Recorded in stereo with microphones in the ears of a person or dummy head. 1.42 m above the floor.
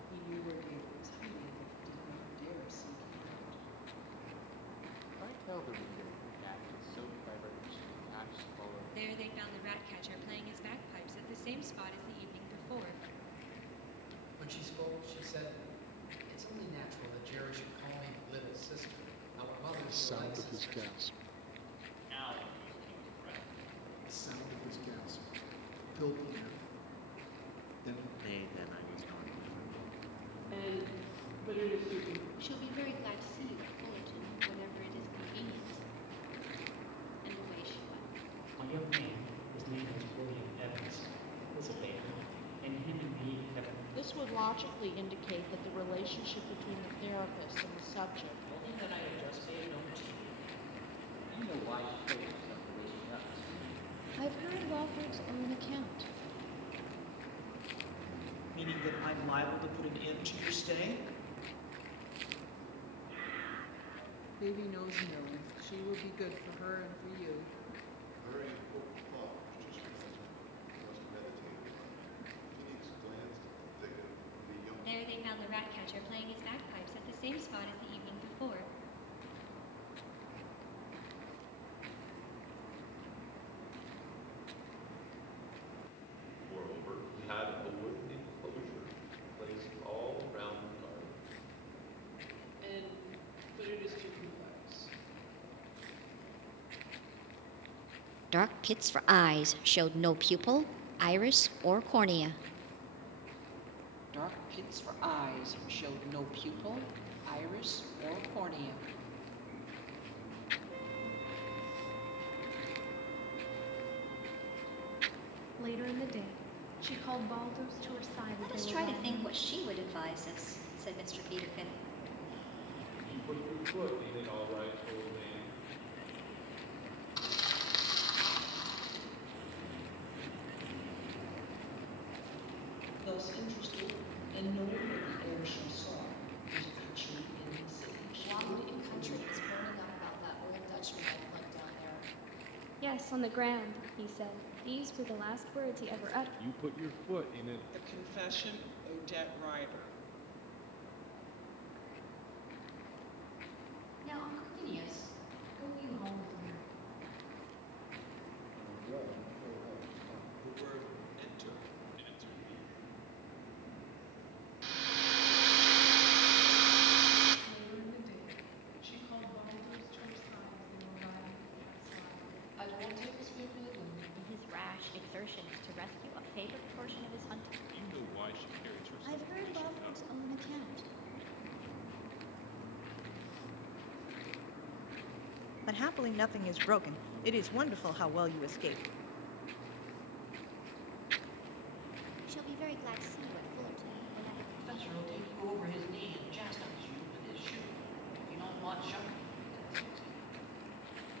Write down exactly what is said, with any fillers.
He knew where David was hiding, but did not dare seek him out. If I tell the reader who Cat is so clever that she can catch swallow... There they found the Ratcatcher playing his bagpipes at the same spot as the evening before. When she spoke, she said, "It's only natural that Jerry should call me little sister. Our mothers the sound of his gasp. Alan was King's breath. The sound of his gasp filled the air. Then, nay, then I was not different. And, but it is certain. We shall be very glad to see you at Fullerton, whenever it is convenient." And away she went. My young man, his name was William Evans, was a baker, and him and me have... This would logically indicate that the relationship between the therapist and the subject... Only that I have just made known to you. You know why she told herself the way she does. I've heard Lawford's own account. Meaning that I'm liable to put an end to your stay? Baby knows Millie. She will be good for her and for you. Very important thought was just presented. He must meditate upon it. Phoenix glanced at the thicket of the young... There they found the Ratcatcher playing his bagpipes at the same spot as the evening before. Moreover, he had a wood enclosure placed all around the garden. And, but it is too complex. Dark pits for eyes showed no pupil, iris, or cornea. Dark pits for eyes showed no pupil, iris, or cornea. Later in the day, she called Baldos to her side. Let us try to think what she would advise us, said Mister Peterkin. You put your foot in it all right, old man. Thus interested, and knowing that the air she saw was actually in the city. Long country is burning up about that old Dutchman I plugged down there. Yes, on the ground, he said. These were the last words he ever uttered. You put your foot in it. The Confession, Odette Rider. Now, Uncle Phineas, go you home with Mary. Uh, well, I'm afraid I have to come. The word enter answered me. Later in the day, she called Baldos to her side as they were riding to the castle. I don't want to take this family alone. In his rash exertions to rescue a favorite portion of his hunting. You know why she carries herself. I've heard Lawford's own account. But happily nothing is broken. It is wonderful how well you escaped. We shall be very glad to see you at Fullerton whenever... Professor will take you over his knee and chastise you with his shoe. If you don't watch sharp, that's easy.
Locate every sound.
0.1 s a woman speaking: 50° left (ahead or behind), 2.5 m
5.2 s a man speaking: 25° left (ahead or behind), 1.9 m
8.9 s a woman speaking: 55° right (ahead or behind), 2.5 m
14.4 s a man speaking: 75° right (ahead or behind), 6.5 m
19.9 s a man speaking: 25° right (ahead or behind), 0.6 m
22.0 s a man speaking: 5° right (ahead or behind), 9.5 m
24.1 s a man speaking: 80° left, 2.5 m
28.2 s a man speaking: 70° left (ahead or behind), 1.1 m
30.5 s a woman speaking: 10° right (ahead or behind), 4 m
32.4 s a woman speaking: 50° left (ahead or behind), 2.5 m
38.6 s a man speaking: 45° right (ahead or behind), 4 m
44.0 s a woman speaking: 30° left (ahead or behind), 1.5 m
48.5 s a man speaking: 35° left (ahead or behind), 5.5 m
51.2 s a man speaking: 25° left (ahead or behind), 2.5 m
54.2 s a woman speaking: 25° right (ahead or behind), 2.0 m
58.5 s a man speaking: 70° left (ahead or behind), 2.5 m
64.4 s a woman speaking: 50° left (ahead or behind), 1.3 m
68.2 s a man speaking: 85° right, 4 m
74.8 s a woman speaking: 50° left (ahead or behind), 2 m
86.5 s a man speaking: 5° left (ahead or behind), 7 m
92.6 s a woman speaking: 50° right (ahead or behind), 7 m
98.3 s a woman speaking: 40° right (ahead or behind), 0.5 m
104.1 s a woman speaking: 35° right (ahead or behind), 2.5 m
110.7 s a flute: 40° right (ahead or behind), 2.5 m
115.6 s a woman speaking: 15° right (ahead or behind), 1.8 m
118.4 s a woman speaking: 5° right (ahead or behind), 3.5 m
123.0 s a man speaking: 15° right (ahead or behind), 5 m
127.2 s crumpling: 20° left (ahead or behind), 2.0 m
133.0 s a woman speaking: 35° left (ahead or behind), 6 m
138.2 s a woman speaking: 60° left (ahead or behind), 3.5 m
142.8 s a woman speaking: 30° right (ahead or behind), 1.6 m
146.4 s a man speaking: 5° right (ahead or behind), 0.8 m
147.7 s a woman speaking: 50° right (ahead or behind), 2.5 m
154.0 s a woman speaking: 5° right (ahead or behind), 9.5 m
158.6 s a man speaking: 20° right (ahead or behind), 2.5 m
160.4 s a man speaking: 85° right, 4.5 m
164.6 s a hair dryer: 65° right (ahead or behind), 1.3 m
167.5 s a woman speaking: 60° left (ahead or behind), 6 m
172.6 s a woman speaking: 5° left (ahead or behind), 8.5 m
174.2 s a woman speaking: 15° right (ahead or behind), 1.8 m
177.6 s a man speaking: 65° left (ahead or behind), 2 m
179.1 s a woman speaking: 60° right (ahead or behind), 2 m
185.7 s a woman speaking: 60° left (ahead or behind), 0.6 m
192.2 s a woman speaking: 50° right (ahead or behind), 1.1 m
194.6 s a man speaking: 5° right (ahead or behind), 8 m